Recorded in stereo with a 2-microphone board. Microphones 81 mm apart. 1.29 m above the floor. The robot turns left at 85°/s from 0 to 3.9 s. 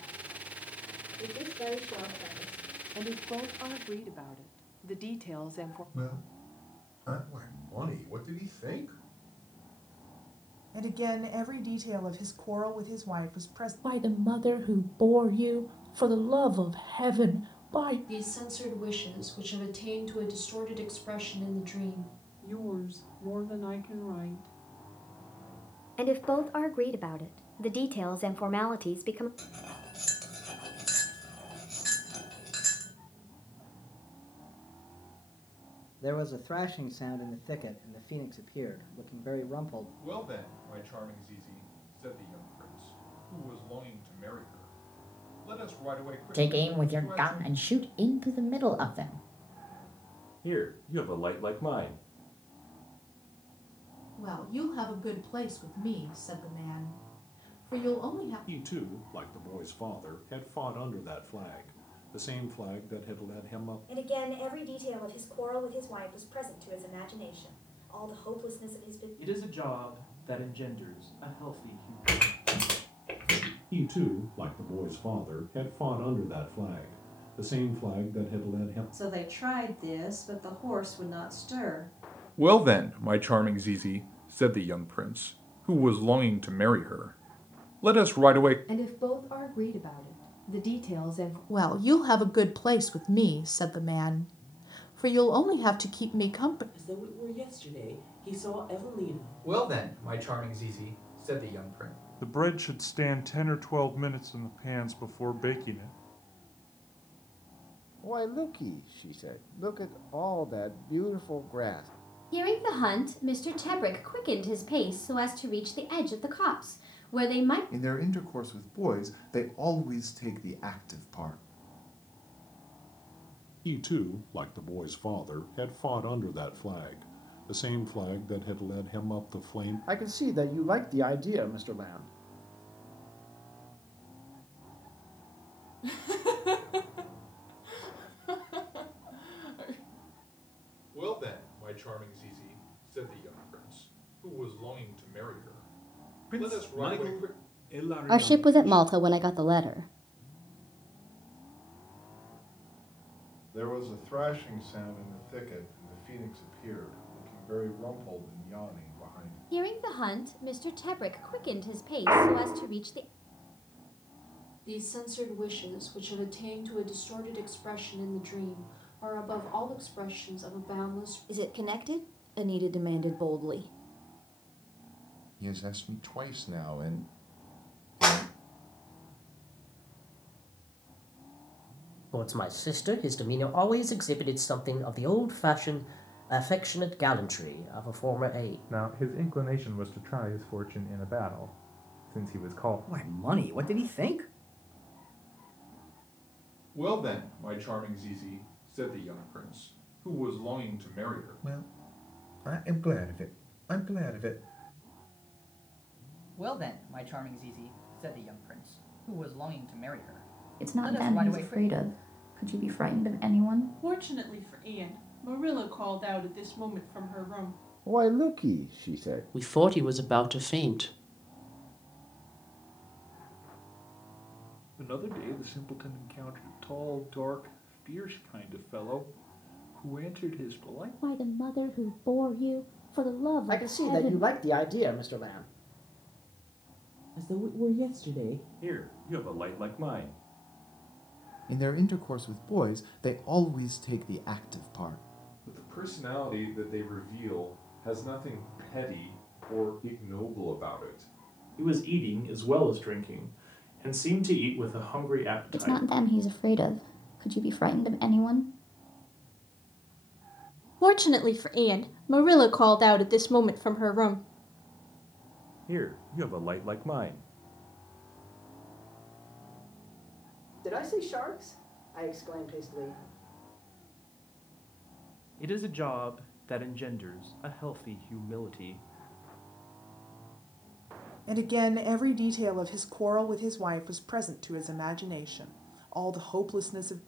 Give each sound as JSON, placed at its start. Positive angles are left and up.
{"t": 1.2, "sound": "a woman speaking", "side_deg": -80, "distance_m": 4.0}
{"t": 3.0, "sound": "a woman speaking", "azimuth_deg": -115, "distance_m": 1.1}
{"t": 5.9, "sound": "a man speaking", "side_deg": 15, "distance_m": 4.5}
{"t": 7.3, "sound": "a man speaking", "side_deg": -45, "distance_m": 3.0}
{"t": 10.7, "sound": "a woman speaking", "side_deg": -55, "distance_m": 1.1}
{"t": 13.8, "sound": "a woman speaking", "side_deg": -60, "distance_m": 0.9}
{"t": 18.1, "sound": "a woman speaking", "side_deg": 5, "distance_m": 5.5}
{"t": 22.4, "sound": "a woman speaking", "side_deg": 35, "distance_m": 2.0}
{"t": 26.0, "sound": "a woman speaking", "side_deg": 20, "distance_m": 1.0}
{"t": 29.4, "sound": "cutlery clinking", "side_deg": 0, "distance_m": 3.0}
{"t": 36.0, "sound": "a man speaking", "side_deg": 55, "distance_m": 1.0}
{"t": 40.0, "sound": "a man speaking", "side_deg": 15, "distance_m": 4.5}
{"t": 46.3, "sound": "a man speaking", "side_deg": -25, "distance_m": 1.5}
{"t": 50.4, "sound": "a man speaking", "side_deg": 70, "distance_m": 2.0}
{"t": 54.2, "sound": "a woman speaking", "side_deg": 55, "distance_m": 2.5}
{"t": 58.5, "sound": "a man speaking", "side_deg": 35, "distance_m": 1.7}
{"t": 63.9, "sound": "a woman speaking", "side_deg": 85, "distance_m": 4.5}
{"t": 69.2, "sound": "a woman speaking", "side_deg": 85, "distance_m": 3.5}
{"t": 72.0, "sound": "a pop", "side_deg": 15, "distance_m": 2.5}
{"t": 73.7, "sound": "a man speaking", "side_deg": -30, "distance_m": 1.2}
{"t": 78.9, "sound": "a woman speaking", "side_deg": -35, "distance_m": 2.5}
{"t": 82.4, "sound": "a man speaking", "side_deg": -25, "distance_m": 0.6}
{"t": 88.7, "sound": "a woman speaking", "side_deg": 70, "distance_m": 1.4}
{"t": 91.5, "sound": "a woman speaking", "side_deg": 55, "distance_m": 0.8}
{"t": 96.7, "sound": "a woman speaking", "side_deg": 5, "distance_m": 5.0}
{"t": 99.4, "sound": "a man speaking", "side_deg": -35, "distance_m": 4.0}
{"t": 102.2, "sound": "a man speaking", "side_deg": 45, "distance_m": 0.8}
{"t": 108.0, "sound": "a man speaking", "side_deg": 65, "distance_m": 0.6}
{"t": 112.3, "sound": "a woman speaking", "side_deg": 60, "distance_m": 2.0}
{"t": 117.7, "sound": "a man speaking", "side_deg": 45, "distance_m": 1.3}
{"t": 123.7, "sound": "a man speaking", "side_deg": 60, "distance_m": 0.7}
{"t": 129.9, "sound": "a man speaking", "side_deg": -50, "distance_m": 1.0}
{"t": 135.8, "sound": "laughter", "side_deg": 75, "distance_m": 2.0}
{"t": 140.9, "sound": "a man speaking", "side_deg": 5, "distance_m": 5.0}
{"t": 146.3, "sound": "a man speaking", "side_deg": 15, "distance_m": 2.5}
{"t": 148.1, "sound": "a woman speaking", "side_deg": -60, "distance_m": 0.6}
{"t": 153.5, "sound": "a man speaking", "side_deg": 5, "distance_m": 4.5}
{"t": 159.5, "sound": "a woman speaking", "side_deg": 65, "distance_m": 0.9}
{"t": 162.1, "sound": "a clunk", "side_deg": -35, "distance_m": 0.7}
{"t": 164.7, "sound": "a woman speaking", "side_deg": 90, "distance_m": 3.5}
{"t": 171.3, "sound": "a woman speaking", "side_deg": -75, "distance_m": 0.8}
{"t": 175.4, "sound": "a man speaking", "side_deg": -80, "distance_m": 1.1}
{"t": 178.0, "sound": "a clap", "side_deg": 10, "distance_m": 5.0}
{"t": 182.1, "sound": "a man speaking", "side_deg": 45, "distance_m": 1.2}
{"t": 188.7, "sound": "a man speaking", "side_deg": -30, "distance_m": 0.7}
{"t": 192.9, "sound": "a man speaking", "side_deg": -25, "distance_m": 1.0}
{"t": 196.8, "sound": "a man speaking", "side_deg": 0, "distance_m": 3.0}
{"t": 201.4, "sound": "a man speaking", "side_deg": 0, "distance_m": 1.3}
{"t": 206.4, "sound": "a man speaking", "side_deg": -5, "distance_m": 1.3}
{"t": 210.6, "sound": "a woman speaking", "side_deg": -30, "distance_m": 1.3}
{"t": 213.8, "sound": "a woman speaking", "side_deg": -25, "distance_m": 3.0}
{"t": 217.9, "sound": "a man speaking", "side_deg": -55, "distance_m": 0.5}
{"t": 219.3, "sound": "a woman speaking", "side_deg": 0, "distance_m": 0.9}
{"t": 224.8, "sound": "a man speaking", "side_deg": 25, "distance_m": 1.2}
{"t": 231.0, "sound": "a woman speaking", "side_deg": 60, "distance_m": 0.5}
{"t": 233.5, "sound": "a man speaking", "side_deg": 60, "distance_m": 1.5}
{"t": 237.2, "sound": "a woman speaking", "side_deg": -50, "distance_m": 0.8}
{"t": 238.6, "sound": "a man speaking", "side_deg": -25, "distance_m": 2.0}
{"t": 241.5, "sound": "a man speaking", "side_deg": 75, "distance_m": 0.7}
{"t": 245.5, "sound": "a man speaking", "side_deg": 40, "distance_m": 2.0}
{"t": 251.6, "sound": "a man speaking", "side_deg": -30, "distance_m": 3.0}
{"t": 255.5, "sound": "a woman speaking", "side_deg": 65, "distance_m": 0.7}
{"t": 260.8, "sound": "a woman speaking", "side_deg": 55, "distance_m": 0.7}
{"t": 265.7, "sound": "a man speaking", "side_deg": -40, "distance_m": 0.7}
{"t": 270.6, "sound": "a man speaking", "side_deg": 5, "distance_m": 5.0}
{"t": 275.4, "sound": "a woman speaking", "side_deg": 20, "distance_m": 1.1}
{"t": 281.3, "sound": "a woman speaking", "side_deg": -60, "distance_m": 0.8}